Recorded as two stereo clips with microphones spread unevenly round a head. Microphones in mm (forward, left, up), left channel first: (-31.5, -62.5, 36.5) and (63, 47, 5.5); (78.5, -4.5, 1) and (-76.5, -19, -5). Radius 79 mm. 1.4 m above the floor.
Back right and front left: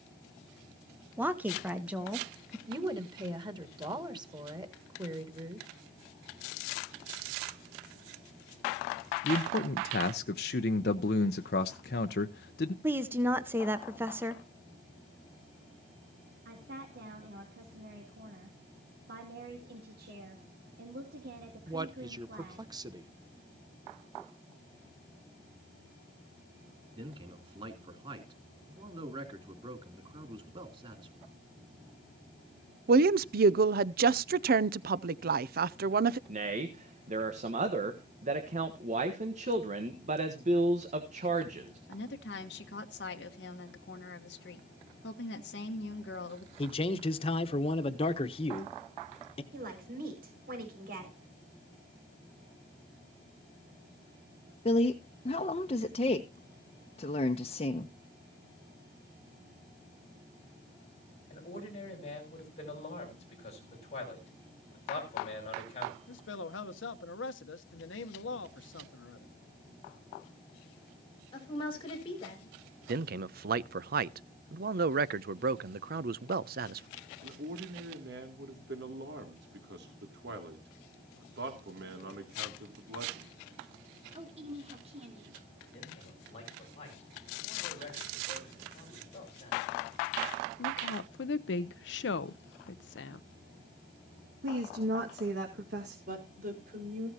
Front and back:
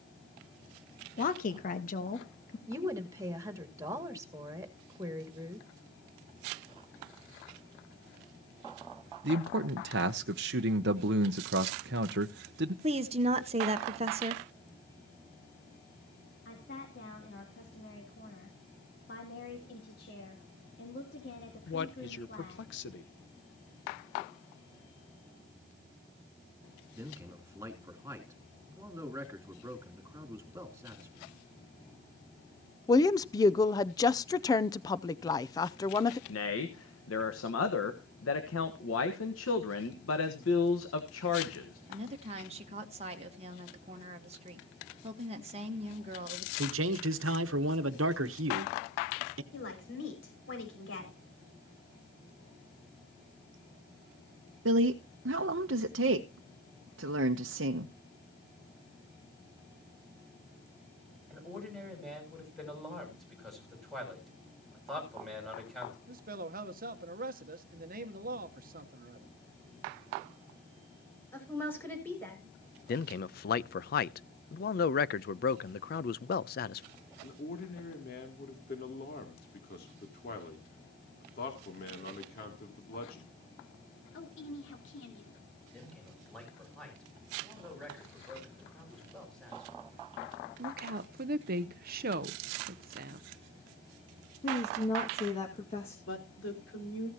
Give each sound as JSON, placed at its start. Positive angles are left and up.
{"t": 1.2, "sound": "a woman speaking", "azimuth_deg": -30, "distance_m": 1.0}
{"t": 2.7, "sound": "a woman speaking", "azimuth_deg": 110, "distance_m": 2.0}
{"t": 9.2, "sound": "a man speaking", "azimuth_deg": -155, "distance_m": 0.7}
{"t": 12.8, "sound": "a woman speaking", "azimuth_deg": 130, "distance_m": 0.8}
{"t": 16.4, "sound": "a woman speaking", "azimuth_deg": 35, "distance_m": 3.0}
{"t": 21.7, "sound": "a man speaking", "azimuth_deg": -15, "distance_m": 1.1}
{"t": 26.9, "sound": "a man speaking", "azimuth_deg": 110, "distance_m": 3.0}
{"t": 32.9, "sound": "a woman speaking", "azimuth_deg": 75, "distance_m": 0.5}
{"t": 36.3, "sound": "a man speaking", "azimuth_deg": 10, "distance_m": 1.3}
{"t": 41.9, "sound": "a woman speaking", "azimuth_deg": -120, "distance_m": 1.4}
{"t": 46.6, "sound": "a man speaking", "azimuth_deg": 170, "distance_m": 1.1}
{"t": 49.5, "sound": "a woman speaking", "azimuth_deg": 20, "distance_m": 6.0}
{"t": 54.6, "sound": "a woman speaking", "azimuth_deg": 180, "distance_m": 0.8}
{"t": 61.3, "sound": "a man speaking", "azimuth_deg": -85, "distance_m": 7.0}
{"t": 66.1, "sound": "a man speaking", "azimuth_deg": -140, "distance_m": 1.1}
{"t": 71.3, "sound": "a woman speaking", "azimuth_deg": -75, "distance_m": 6.0}
{"t": 72.9, "sound": "a man speaking", "azimuth_deg": 20, "distance_m": 0.6}
{"t": 77.2, "sound": "a man speaking", "azimuth_deg": 40, "distance_m": 2.5}
{"t": 84.1, "sound": "a woman speaking", "azimuth_deg": 0, "distance_m": 3.0}
{"t": 85.7, "sound": "a man speaking", "azimuth_deg": -80, "distance_m": 7.5}
{"t": 90.6, "sound": "a woman speaking", "azimuth_deg": -145, "distance_m": 0.7}
{"t": 94.4, "sound": "a woman speaking", "azimuth_deg": 60, "distance_m": 2.0}
{"t": 96.1, "sound": "a woman speaking", "azimuth_deg": 15, "distance_m": 5.0}